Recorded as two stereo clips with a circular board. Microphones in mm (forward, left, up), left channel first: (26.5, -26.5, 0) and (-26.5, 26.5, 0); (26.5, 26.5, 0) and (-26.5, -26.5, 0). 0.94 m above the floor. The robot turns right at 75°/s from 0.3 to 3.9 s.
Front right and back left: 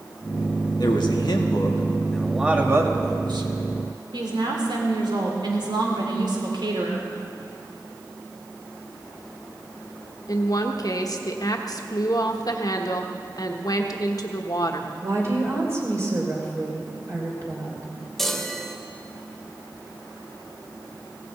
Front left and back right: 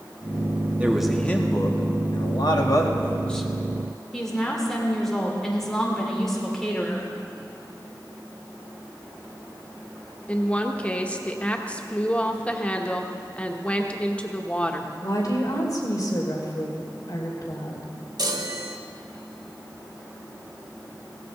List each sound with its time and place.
0.8 s a man speaking: 65° right, 1.5 m; by 3.5 s 140° left, 1.5 m
4.1 s a woman speaking: 130° left, 2 m
10.3 s a woman speaking: 25° right, 1.1 m
15.0 s a woman speaking: 85° left, 3 m
18.2 s a chime: 130° right, 1.0 m